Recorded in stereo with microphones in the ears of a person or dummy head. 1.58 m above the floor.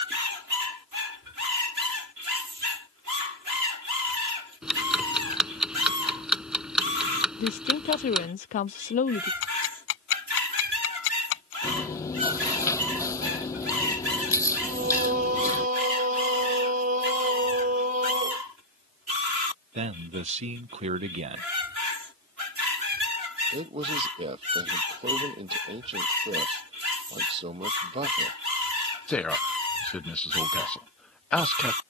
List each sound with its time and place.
4.6 s ticking: 5° right (ahead or behind)
7.4 s a woman speaking: 45° left (ahead or behind)
9.4 s ticking: 80° left
11.6 s chewing: 15° left (ahead or behind)
14.7 s singing: 50° right (ahead or behind)
19.8 s a man speaking: 35° right (ahead or behind)
23.5 s a man speaking: 35° right (ahead or behind)
29.1 s a man speaking: 10° left (ahead or behind)